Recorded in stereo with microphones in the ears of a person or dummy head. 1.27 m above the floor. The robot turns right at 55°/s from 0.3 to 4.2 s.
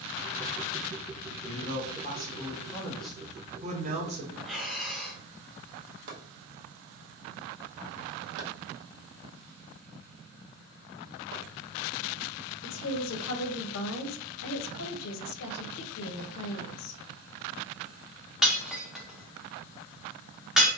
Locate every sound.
1.4 s a man speaking: 90° left, 0.7 m; by 4.3 s 120° right, 0.7 m
4.4 s breathing: centre (ahead or behind), 0.6 m
6.1 s chopping: 60° right (ahead or behind), 0.8 m
12.6 s a woman speaking: 70° left (ahead or behind), 0.5 m
18.4 s breaking glass: centre (ahead or behind), 0.7 m